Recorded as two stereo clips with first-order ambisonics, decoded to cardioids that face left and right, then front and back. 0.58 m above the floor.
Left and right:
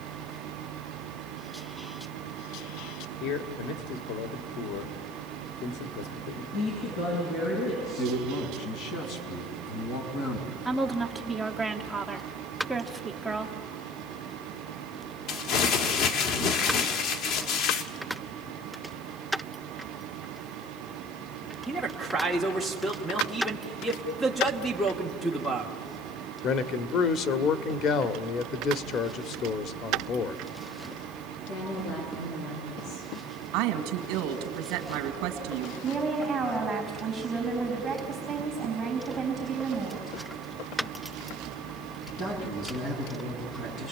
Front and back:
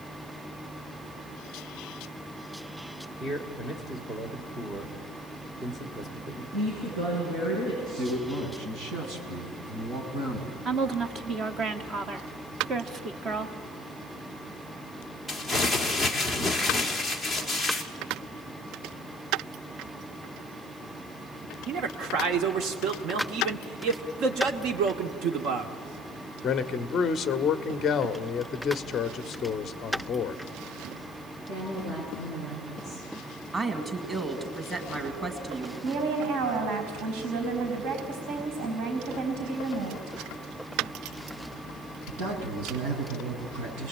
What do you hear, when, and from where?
3.2 s a man speaking: 95° left, 2 m
6.5 s a woman speaking: 125° left, 5.5 m
8.0 s a man speaking: 120° left, 5 m
10.7 s a woman speaking: 170° right, 1.3 m
15.3 s crumpling: 90° left, 1.7 m
21.7 s a man speaking: 175° left, 1.6 m
26.4 s a man speaking: 55° left, 1.1 m
31.5 s a woman speaking: 105° left, 9 m
33.5 s a woman speaking: 110° right, 2 m
35.8 s a woman speaking: 175° right, 4.5 m
42.1 s a man speaking: 145° left, 6 m